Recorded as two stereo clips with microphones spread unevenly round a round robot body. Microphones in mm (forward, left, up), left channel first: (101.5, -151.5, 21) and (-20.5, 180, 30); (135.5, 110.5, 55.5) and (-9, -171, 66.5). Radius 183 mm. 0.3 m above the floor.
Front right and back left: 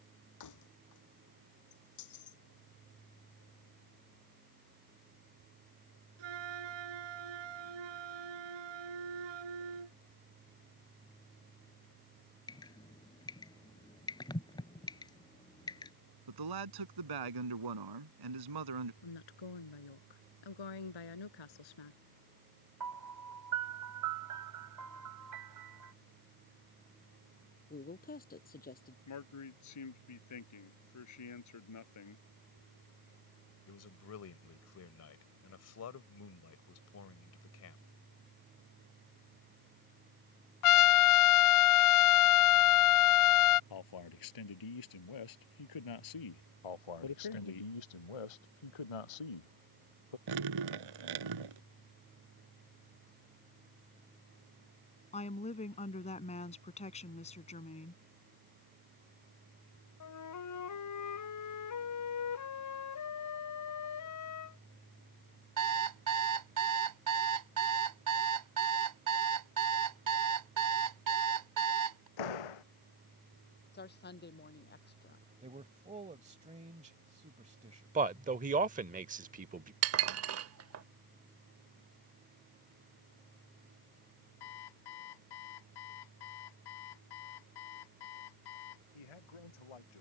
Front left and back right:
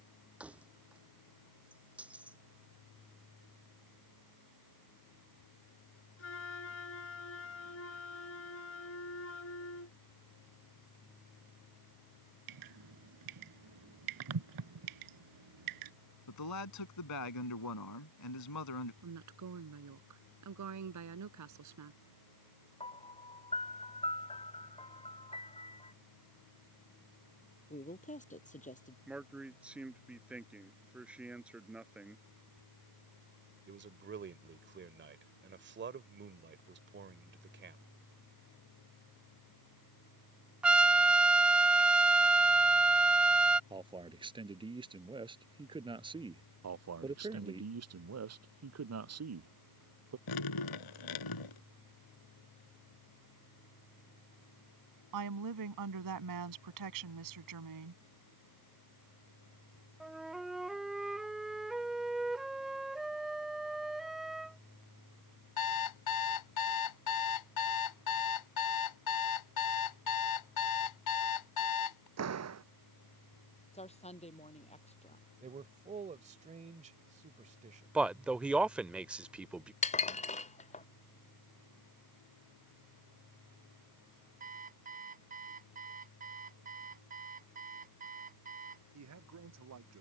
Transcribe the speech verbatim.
But the lad took the bag under one arm, and his mother under... I'm not going by York. I'm going by a Newcastle snack. We will test it, suggested. Marguerite seemed to be thinking, for she answered nothing. It was a brilliantly clear night, and a flood of moonlight was pouring into the camp. How far it extended east and west, he could not see. How far it extended east and west, he could not see. But I am living under that man's protection, Mister Germain. It's our Sunday morning extra. They were full of strange superstitions. But, though he often makes his people be... He had grown to like Joe.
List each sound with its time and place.
0.4 s keys jangling: 30° right
6.2 s a flute: 115° left
12.5 s dripping: 150° right
16.3 s a man speaking: 95° left
19.0 s a woman speaking: 90° right
22.8 s a piano: 130° left
27.7 s a woman speaking: 5° right
29.1 s a man speaking: 30° right
33.7 s a man speaking: 80° right
40.6 s a trumpet: 30° right
43.7 s a man speaking: 40° right
46.6 s a man speaking: 75° right
50.3 s dripping: 90° left
55.1 s a woman speaking: 140° right
60.0 s a flute: 30° right
65.6 s an alarm clock: 80° left
72.2 s a door slam: 80° right
73.7 s a woman speaking: 5° right
75.4 s a man speaking: straight behind
78.0 s a man speaking: 155° left
79.8 s dishes clattering: 115° left
84.4 s an alarm clock: 50° right
88.9 s a man speaking: 80° right